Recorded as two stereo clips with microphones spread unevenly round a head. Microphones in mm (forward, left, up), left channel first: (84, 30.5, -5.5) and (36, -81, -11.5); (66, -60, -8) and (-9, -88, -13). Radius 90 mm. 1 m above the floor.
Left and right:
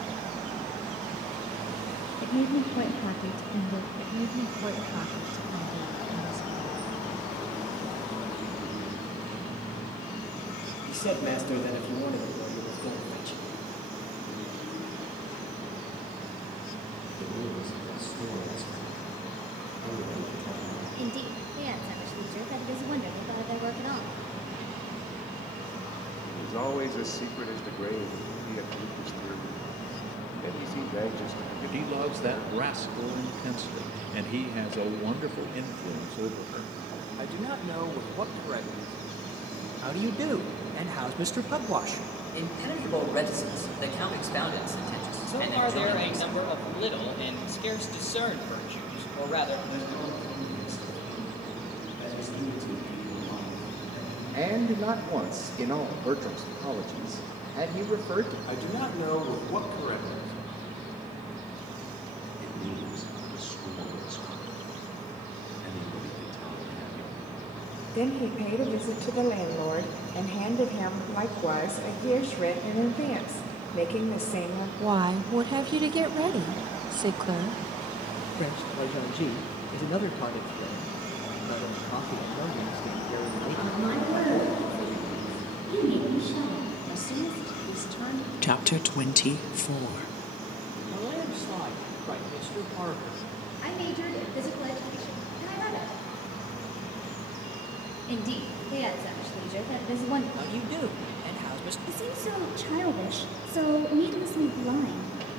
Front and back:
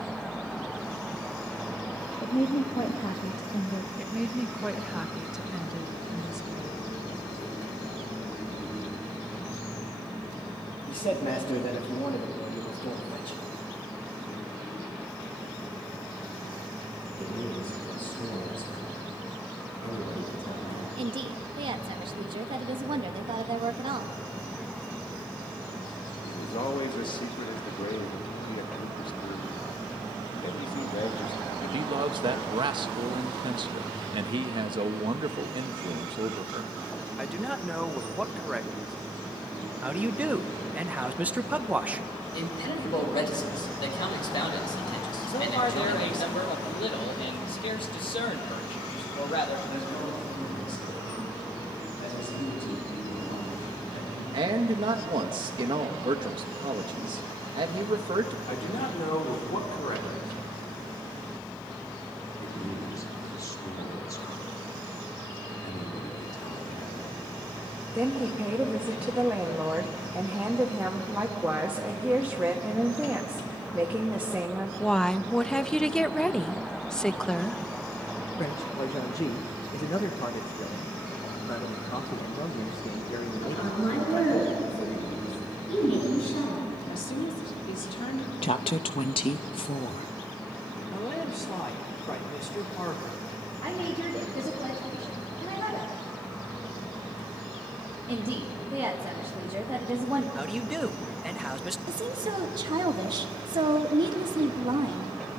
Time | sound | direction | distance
2.2 | a woman speaking | 75° left | 0.7 m
4.0 | a woman speaking | 95° right | 0.5 m
10.9 | a man speaking | 65° left | 2.0 m
17.2 | a man speaking | 15° left | 8 m
21.0 | a woman speaking | 155° right | 1.3 m
26.3 | a man speaking | 5° left | 1.3 m
31.7 | a man speaking | 155° right | 1.0 m
37.2 | a man speaking | 75° right | 1.1 m
39.8 | a man speaking | 115° right | 0.9 m
42.3 | a man speaking | 5° right | 4 m
45.3 | a man speaking | 35° left | 1.5 m
49.7 | a man speaking | 35° left | 7.5 m
54.3 | a man speaking | straight behind | 1.3 m
58.5 | a man speaking | 35° left | 3 m
62.4 | a man speaking | 20° right | 6 m
67.9 | a woman speaking | 120° left | 1.4 m
74.8 | a woman speaking | 60° right | 0.9 m
78.4 | a man speaking | 65° left | 0.8 m
83.4 | a woman speaking | 40° left | 9.5 m
86.9 | a woman speaking | 20° left | 2 m
88.3 | a woman speaking | 65° left | 0.5 m
90.9 | a man speaking | 30° right | 2 m
93.6 | a woman speaking | 95° left | 2 m
98.1 | a woman speaking | 125° left | 1.8 m
100.3 | a man speaking | 75° right | 1.2 m
101.9 | a woman speaking | 150° right | 1.6 m